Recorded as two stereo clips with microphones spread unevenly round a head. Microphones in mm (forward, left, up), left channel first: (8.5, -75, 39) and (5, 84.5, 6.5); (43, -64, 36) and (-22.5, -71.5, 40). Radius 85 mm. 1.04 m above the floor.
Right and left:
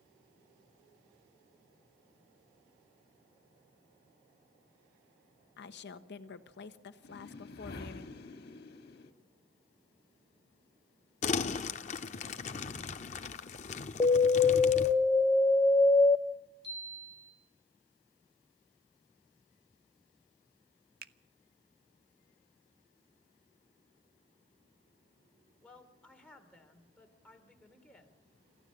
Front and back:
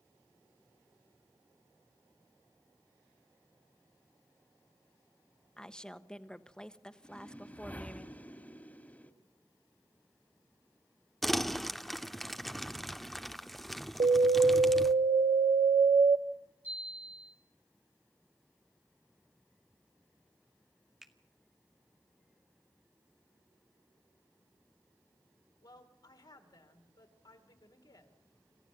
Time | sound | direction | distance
5.6 | a woman speaking | 70° right | 1.3 m
7.0 | a whoosh | 60° right | 2 m
11.2 | crumpling | 85° right | 0.8 m
14.0 | an alarm | 170° right | 0.7 m
16.6 | a chime | 110° left | 6.5 m
21.0 | a finger snap | 100° left | 0.7 m
25.6 | a woman speaking | 5° right | 3 m